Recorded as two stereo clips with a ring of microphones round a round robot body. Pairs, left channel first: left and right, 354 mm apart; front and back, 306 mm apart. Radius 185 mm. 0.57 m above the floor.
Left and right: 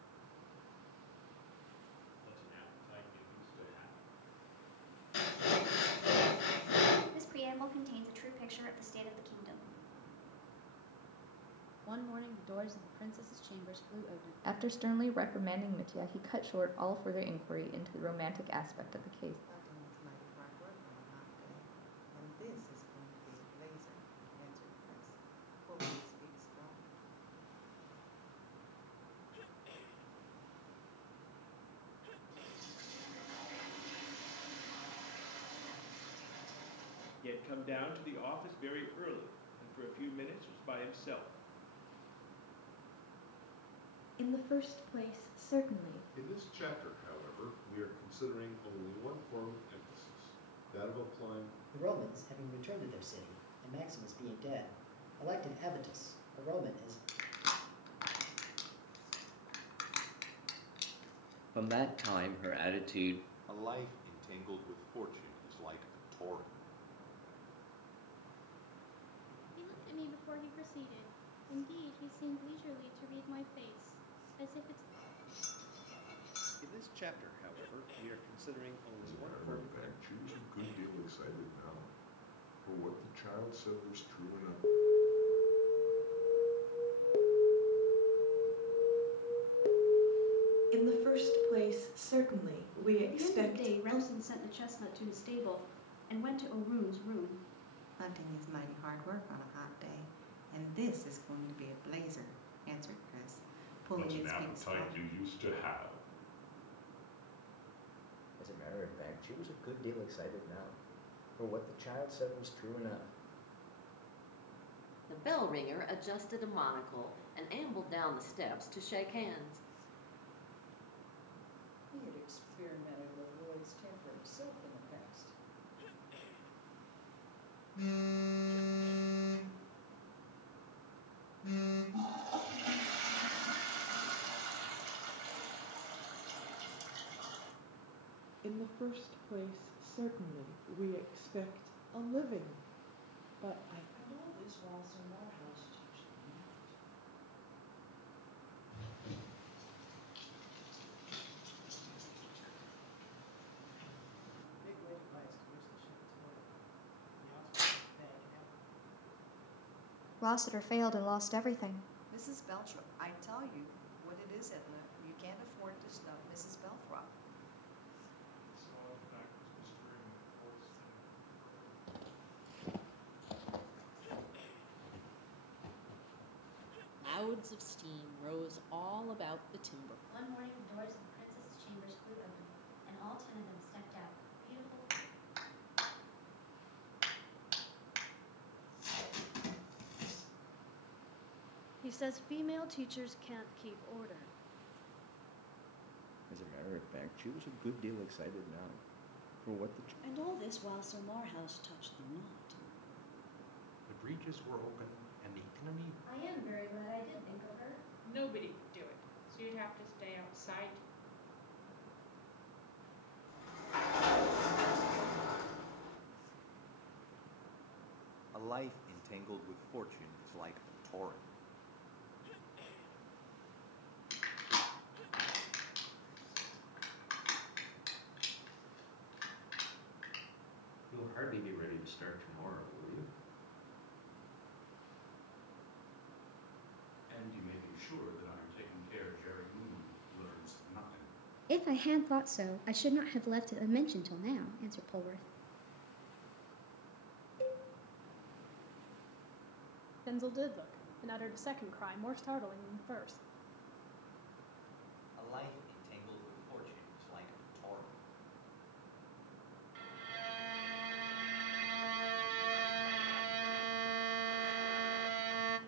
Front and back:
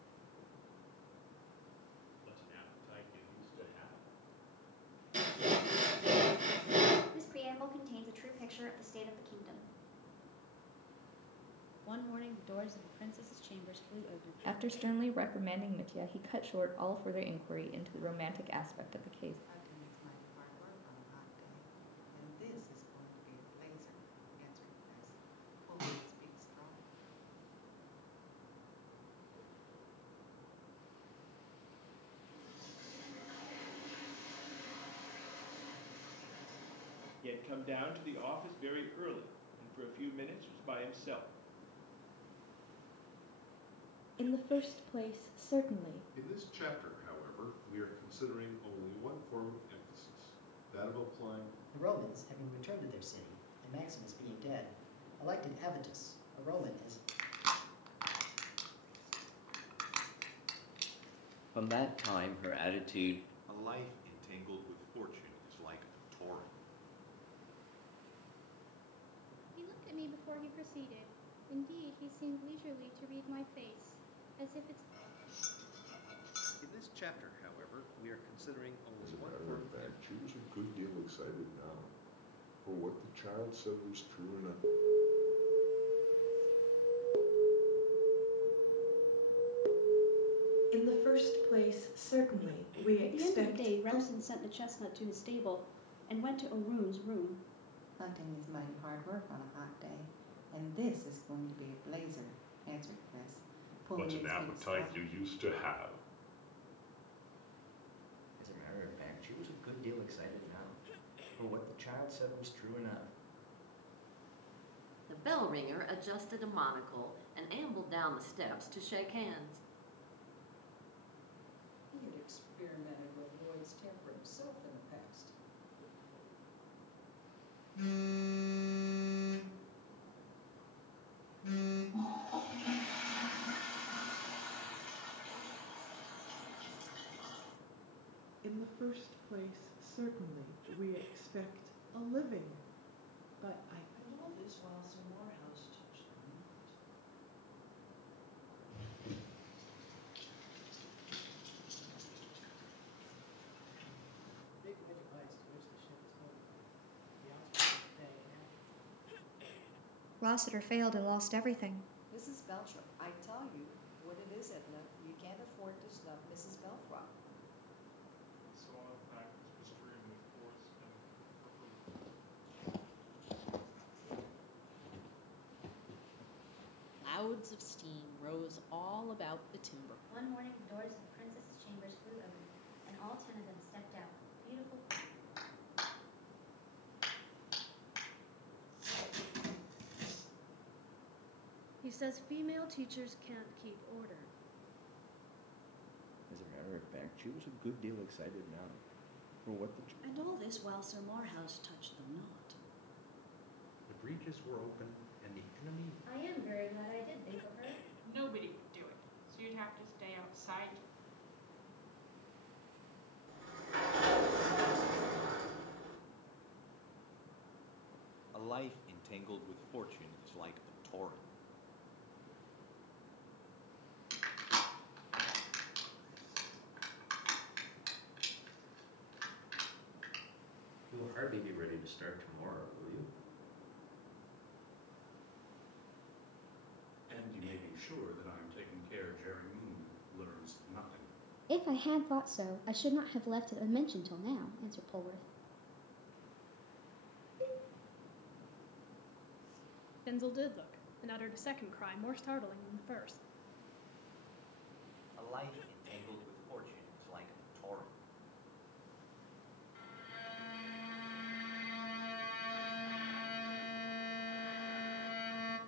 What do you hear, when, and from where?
2.2 s a man speaking: 35° left, 2 m; by 4.1 s 70° left, 3 m
5.1 s breathing: 115° left, 1.7 m
7.1 s a woman speaking: 90° right, 1.5 m
11.9 s a woman speaking: 30° right, 1.0 m
14.4 s a woman speaking: 150° right, 0.7 m
19.5 s a woman speaking: 10° right, 2.5 m
25.8 s a snare drum: 150° right, 3 m
32.3 s a toilet flushing: 85° right, 2.5 m
37.2 s a man speaking: 135° left, 1.4 m
44.2 s a woman speaking: 65° left, 0.9 m
46.1 s a man speaking: 35° left, 5.5 m
51.7 s a man speaking: 20° right, 2.5 m
57.1 s crushing: 150° left, 1.7 m
61.5 s a man speaking: 45° right, 0.8 m
63.5 s a man speaking: 165° right, 1.3 m
69.6 s a woman speaking: 130° left, 0.9 m
74.9 s cutlery clinking: 45° left, 3.5 m
76.6 s a man speaking: 35° right, 0.9 m
79.0 s a man speaking: 110° left, 2 m
84.6 s an alarm: 150° left, 0.9 m
90.7 s a woman speaking: 50° right, 2 m
93.0 s a woman speaking: 65° left, 1.4 m
98.0 s a woman speaking: 110° right, 1.4 m
104.0 s a man speaking: 90° left, 3 m
108.4 s a man speaking: 170° left, 1.9 m
115.1 s a woman speaking: 150° left, 1.4 m
121.9 s a woman speaking: 20° right, 3 m
127.8 s a phone buzzing: 25° left, 5.5 m
131.9 s a toilet flushing: 85° right, 2 m
138.4 s a woman speaking: 160° right, 0.8 m
143.9 s a woman speaking: 15° right, 3 m
148.7 s running footsteps: 65° left, 3.5 m; by 154.4 s 30° left, 5.5 m
154.5 s a man speaking: 55° left, 4.5 m
157.5 s tearing paper: 10° right, 3.5 m
160.2 s a woman speaking: 160° left, 0.6 m
162.1 s a woman speaking: 70° right, 1.1 m
168.5 s a man speaking: 100° left, 6 m
171.9 s footsteps: 105° right, 1.3 m; by 176.7 s 70° left, 6 m
177.0 s a woman speaking: 40° right, 0.6 m
180.1 s a woman speaking: 85° left, 5.5 m
184.9 s a clap: 80° right, 2.5 m
188.5 s tape being pulled: 130° left, 2.5 m
191.8 s a woman speaking: straight behind, 0.7 m
196.3 s a man speaking: 140° right, 0.6 m
200.0 s a woman speaking: 155° left, 1.2 m
203.9 s a man speaking: 60° right, 1.6 m
206.1 s a woman speaking: 55° left, 2 m
208.0 s a woman speaking: 155° left, 2.5 m
213.3 s a sliding door: 130° left, 1.6 m
218.3 s a man speaking: 25° right, 0.6 m
224.1 s crushing: 145° left, 3 m
230.9 s a man speaking: 135° left, 4 m
237.1 s a man speaking: 105° left, 5.5 m
241.5 s a woman speaking: 120° right, 0.6 m
247.4 s a cowbell: 115° right, 2.5 m
250.1 s a woman speaking: 20° right, 0.7 m
255.2 s a man speaking: 95° left, 3.5 m
259.8 s a violin: 65° right, 0.6 m